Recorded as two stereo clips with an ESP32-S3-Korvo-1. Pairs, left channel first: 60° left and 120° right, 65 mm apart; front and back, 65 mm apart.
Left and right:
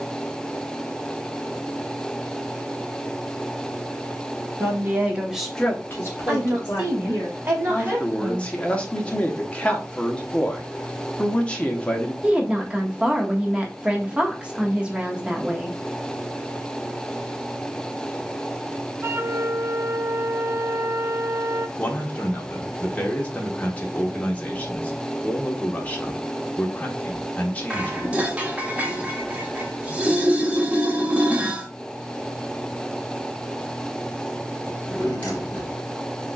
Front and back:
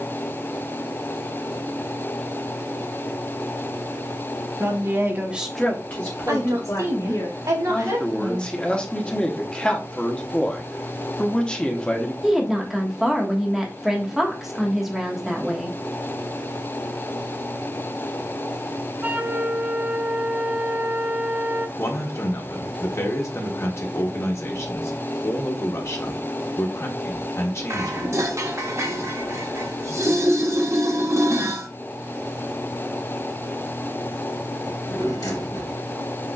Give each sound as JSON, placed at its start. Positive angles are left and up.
{"t": 4.6, "sound": "a woman speaking", "azimuth_deg": -160, "distance_m": 1.3}
{"t": 6.3, "sound": "a woman speaking", "azimuth_deg": -170, "distance_m": 3.0}
{"t": 7.7, "sound": "a man speaking", "azimuth_deg": 40, "distance_m": 0.9}
{"t": 12.2, "sound": "a woman speaking", "azimuth_deg": -105, "distance_m": 1.1}
{"t": 19.0, "sound": "a flute", "azimuth_deg": -130, "distance_m": 0.6}
{"t": 21.8, "sound": "a man speaking", "azimuth_deg": 5, "distance_m": 1.1}
{"t": 27.7, "sound": "dishes clattering", "azimuth_deg": 175, "distance_m": 0.8}
{"t": 34.7, "sound": "a drawer", "azimuth_deg": 0, "distance_m": 2.5}